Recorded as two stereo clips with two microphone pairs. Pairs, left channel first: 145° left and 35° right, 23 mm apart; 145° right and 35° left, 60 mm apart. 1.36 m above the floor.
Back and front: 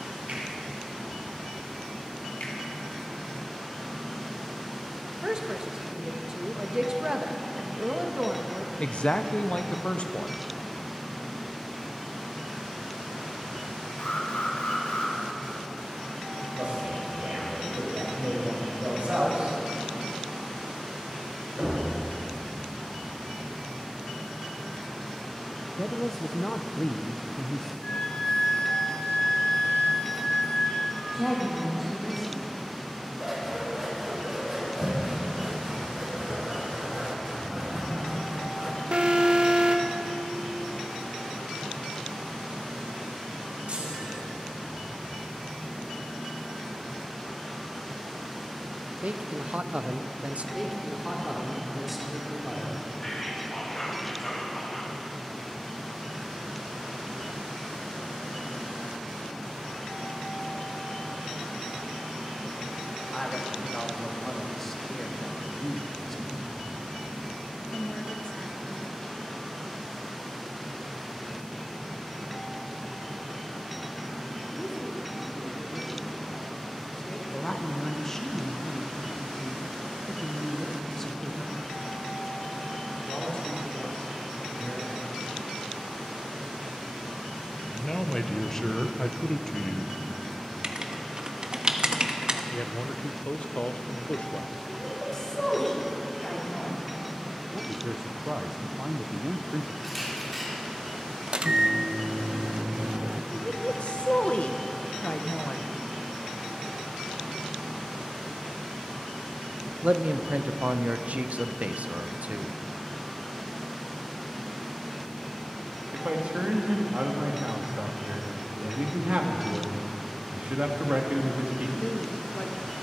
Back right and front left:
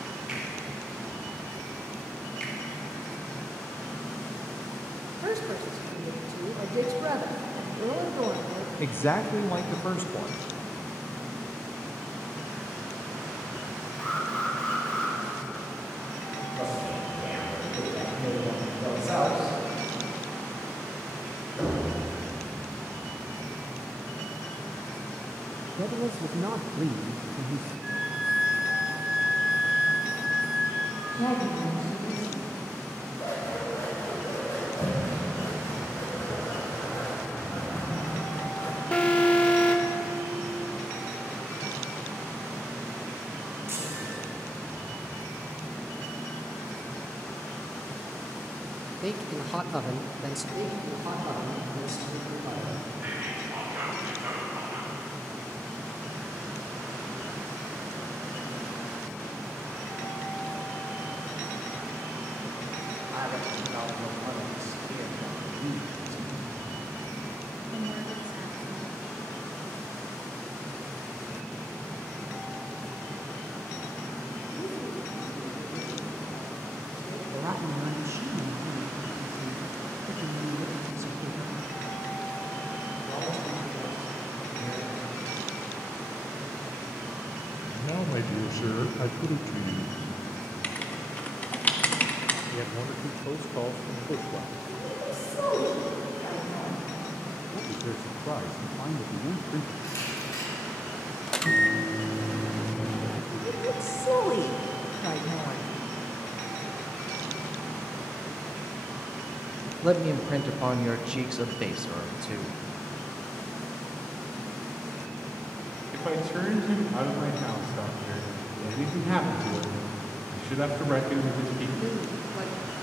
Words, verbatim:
First person created two are Dick's brother, Earl and Thornwood. Exactly like the first one. Daedalus was not pleased when he said, bake in a hot oven, then bake in a hot oven, then stir in butter. Now, my dear sir, I put it to you. We had one or two close calls from the bushwhackers. What was their surprise to find that the young prince... It's silly, cried Norn. Let me imprint upon your cheeks a base or two. If I turned him out of my house, Doctor, and anything happened to him, I should have to reckon with his keeping.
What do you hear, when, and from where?
0.3 s a finger snap: 40° right, 5 m
2.4 s a finger snap: 140° left, 3 m
5.2 s a woman speaking: 25° left, 1.4 m
8.8 s a man speaking: 165° left, 0.9 m
14.0 s an alarm: 145° left, 3 m
16.5 s a man speaking: 45° right, 6 m
21.6 s knocking: 50° right, 6 m
25.8 s a man speaking: 90° left, 0.7 m
27.8 s a flute: 120° left, 4.5 m
31.1 s a woman speaking: 120° right, 2.5 m
33.2 s scissors: 110° right, 7 m
38.9 s an alarm: 75° right, 1.4 m
43.7 s a chime: 10° right, 2.5 m
49.0 s a man speaking: 55° right, 0.8 m
50.5 s a man speaking: 50° left, 3 m
53.0 s whispering: 85° left, 2 m
63.1 s a man speaking: 70° left, 1.9 m
67.7 s a woman speaking: 105° left, 1.5 m
74.6 s a woman speaking: 150° right, 3 m
77.3 s a woman speaking: 75° left, 1.2 m
83.1 s a man speaking: 170° right, 4 m
87.7 s a man speaking: 145° right, 1.2 m
90.6 s writing: 85° right, 1.1 m
92.5 s a man speaking: 165° left, 0.6 m
94.7 s a woman speaking: 155° right, 3 m
97.5 s a man speaking: 100° right, 0.6 m
99.8 s a camera shutter: 125° right, 4 m
101.3 s a microwave: 70° right, 0.6 m
103.3 s a woman speaking: 175° left, 1.1 m
109.8 s a man speaking: 40° right, 0.7 m
115.9 s a man speaking: 45° right, 1.8 m
121.8 s a woman speaking: 125° left, 1.3 m